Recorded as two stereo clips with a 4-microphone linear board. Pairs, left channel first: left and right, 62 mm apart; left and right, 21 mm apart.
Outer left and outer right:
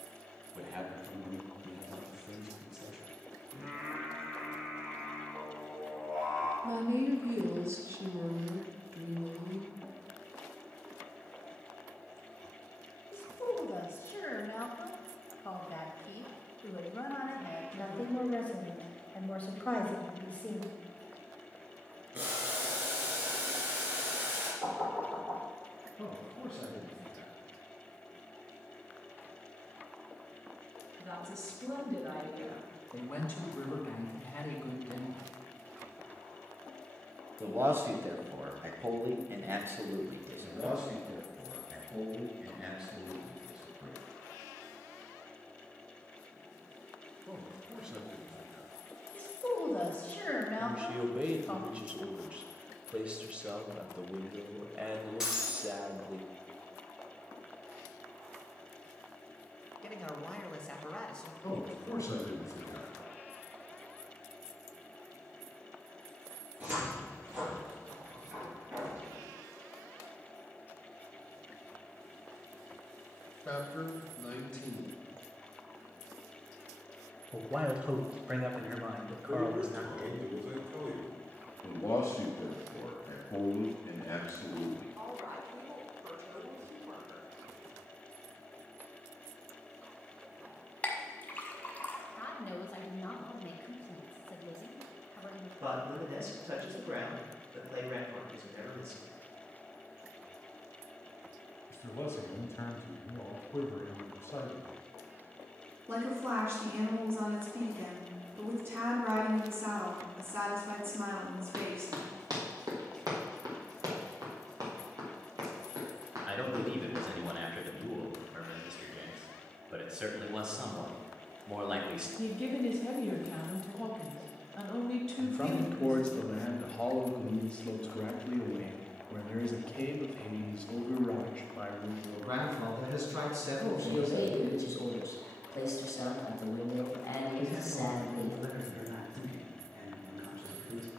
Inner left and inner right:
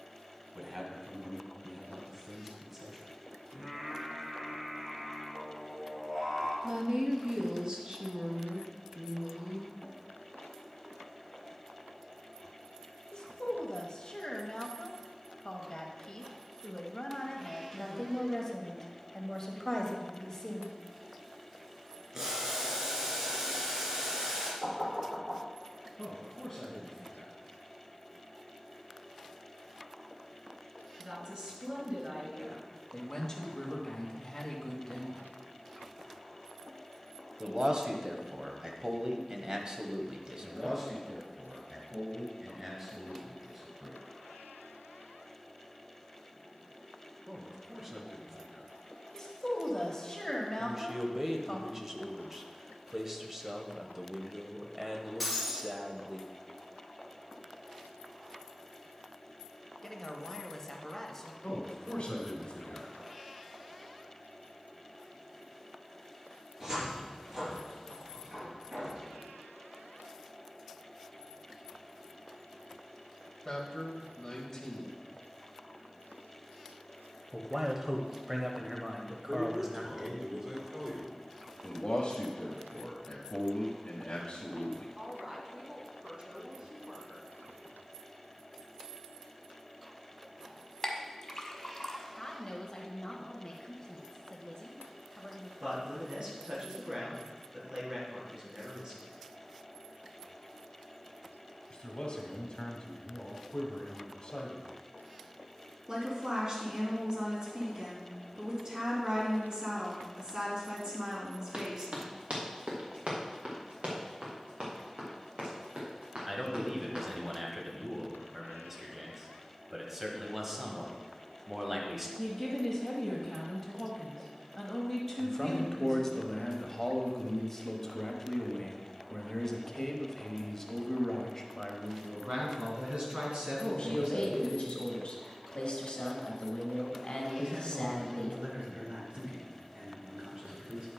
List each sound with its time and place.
0.6 s a man speaking: 10° right (ahead or behind), 2.5 m
3.5 s singing: 15° right (ahead or behind), 4 m
6.6 s a woman speaking: 45° right (ahead or behind), 1.3 m
13.1 s a woman speaking: 35° left (ahead or behind), 1.1 m
17.7 s a woman speaking: 20° left (ahead or behind), 1.3 m
22.1 s boiling: 25° right (ahead or behind), 2 m
24.6 s knocking: 15° right (ahead or behind), 3.5 m
26.0 s a man speaking: centre (ahead or behind), 2 m
31.0 s a woman speaking: 55° right (ahead or behind), 3.5 m
32.9 s a woman speaking: 25° left (ahead or behind), 1.4 m
37.4 s a man speaking: 40° right (ahead or behind), 1.2 m
40.4 s a man speaking: 25° right (ahead or behind), 3 m
47.3 s a man speaking: 10° right (ahead or behind), 1.4 m
49.1 s a woman speaking: 20° left (ahead or behind), 1.5 m
50.6 s a man speaking: 20° right (ahead or behind), 1.0 m
55.2 s breaking glass: 5° right (ahead or behind), 2.5 m
59.8 s a man speaking: 15° left (ahead or behind), 1.0 m
61.4 s a man speaking: 55° left (ahead or behind), 2.5 m
66.6 s a cupboard door: 30° right (ahead or behind), 4 m
73.5 s a man speaking: 15° left (ahead or behind), 1.4 m
77.3 s a man speaking: 20° right (ahead or behind), 0.9 m
79.3 s a man speaking: 35° right (ahead or behind), 3 m
81.6 s a man speaking: 45° left (ahead or behind), 1.5 m
85.0 s a woman speaking: 45° right (ahead or behind), 2 m
90.8 s a clink: 20° left (ahead or behind), 1.1 m
92.2 s a woman speaking: 25° left (ahead or behind), 0.9 m
95.6 s a man speaking: 40° right (ahead or behind), 3.5 m
101.7 s a man speaking: 45° left (ahead or behind), 1.7 m
105.9 s a woman speaking: 40° right (ahead or behind), 3 m
111.5 s running footsteps: 75° right (ahead or behind), 3 m; by 117.1 s 55° right (ahead or behind), 5 m
116.3 s a man speaking: 15° right (ahead or behind), 1.5 m
122.2 s a woman speaking: 10° left (ahead or behind), 1.2 m
125.2 s a man speaking: 15° left (ahead or behind), 1.2 m
132.0 s a man speaking: 55° right (ahead or behind), 3.5 m
133.6 s a man speaking: 55° left (ahead or behind), 2.5 m
137.4 s a man speaking: 70° right (ahead or behind), 4.5 m